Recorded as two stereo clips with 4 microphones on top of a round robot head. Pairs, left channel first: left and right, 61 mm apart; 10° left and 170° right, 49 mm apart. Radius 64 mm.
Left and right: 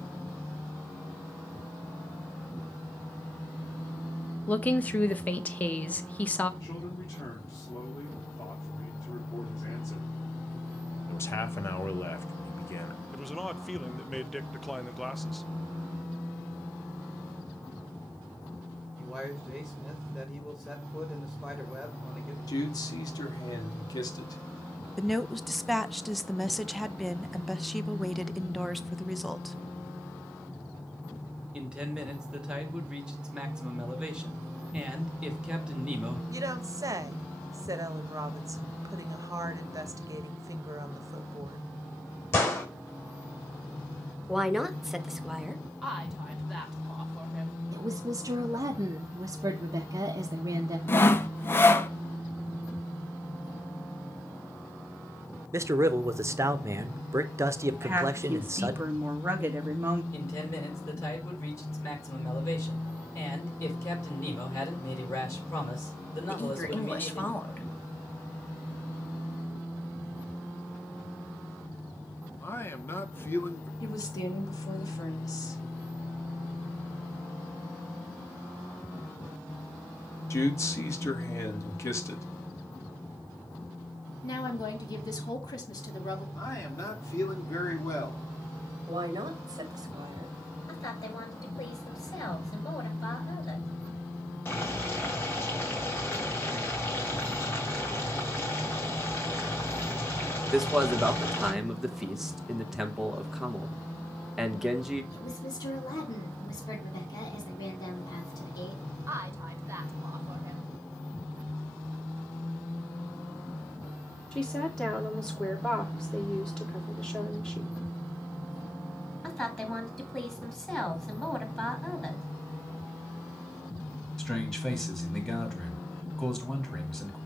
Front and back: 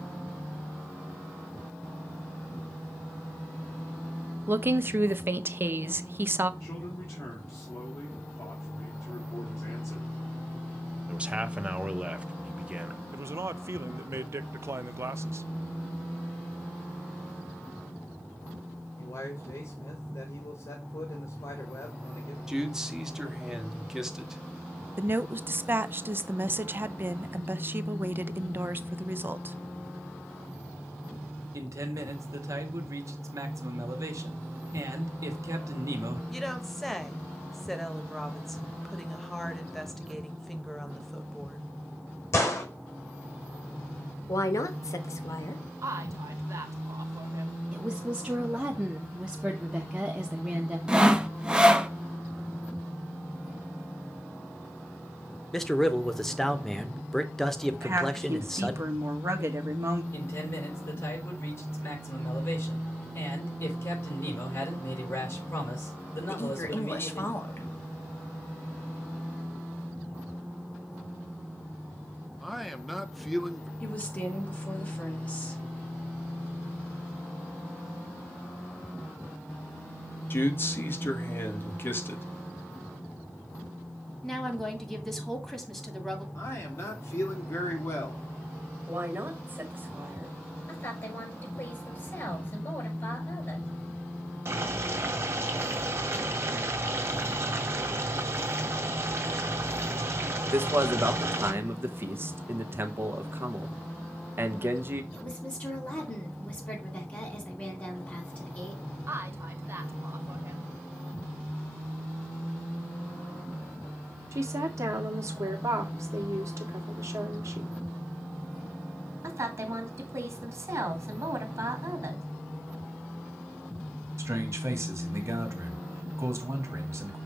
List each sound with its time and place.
4.5 s a woman speaking: 155° left, 0.8 m
6.6 s a man speaking: 45° left, 2.5 m
11.1 s a man speaking: 130° left, 0.8 m
13.1 s a man speaking: straight behind, 0.6 m
19.0 s a man speaking: straight ahead, 1.2 m
22.5 s a man speaking: 115° left, 1.5 m
25.0 s a woman speaking: straight behind, 0.7 m
31.5 s a man speaking: 165° right, 1.5 m
36.3 s a woman speaking: 75° right, 1.0 m
42.3 s a gunshot: 40° left, 3.5 m
44.3 s a woman speaking: 5° right, 1.0 m
45.8 s a woman speaking: 175° right, 1.8 m
47.7 s a woman speaking: 100° right, 0.8 m
50.9 s sawing: 125° left, 0.8 m
55.5 s a man speaking: 70° right, 0.9 m
57.7 s a woman speaking: 145° right, 1.3 m
60.1 s a man speaking: 50° left, 4 m
66.3 s a woman speaking: 40° left, 1.4 m
72.4 s a man speaking: 105° left, 1.1 m
73.8 s a woman speaking: 70° left, 2.5 m
80.3 s a man speaking: 55° left, 1.6 m
84.2 s a woman speaking: 95° left, 2.5 m
86.3 s a man speaking: 50° left, 2.5 m
88.9 s a woman speaking: 115° right, 1.6 m
90.7 s a woman speaking: 65° left, 5.5 m
94.5 s boiling: 155° left, 1.9 m
100.5 s a man speaking: 170° right, 1.2 m
105.1 s a woman speaking: 70° left, 2.5 m
109.1 s a woman speaking: 135° right, 1.6 m
114.3 s a woman speaking: 170° left, 1.8 m
119.2 s a woman speaking: 170° left, 2.5 m
124.2 s a man speaking: 175° left, 2.5 m